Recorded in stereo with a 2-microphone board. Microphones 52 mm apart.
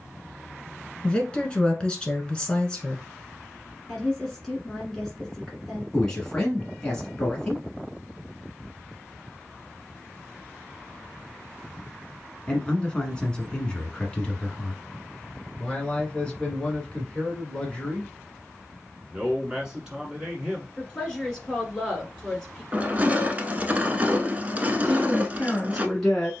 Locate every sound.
1.0 s a woman speaking: 15° left (ahead or behind), 1.3 m
3.9 s a woman speaking: 10° left (ahead or behind), 1.7 m
5.9 s a man speaking: 15° left (ahead or behind), 1.1 m
12.5 s a man speaking: 15° left (ahead or behind), 1.1 m
15.6 s a man speaking: 20° left (ahead or behind), 1.4 m
19.1 s a man speaking: 15° right (ahead or behind), 1.6 m
20.8 s a woman speaking: 10° left (ahead or behind), 2 m
22.7 s crushing: 30° right (ahead or behind), 0.6 m
24.9 s a woman speaking: 10° left (ahead or behind), 1.4 m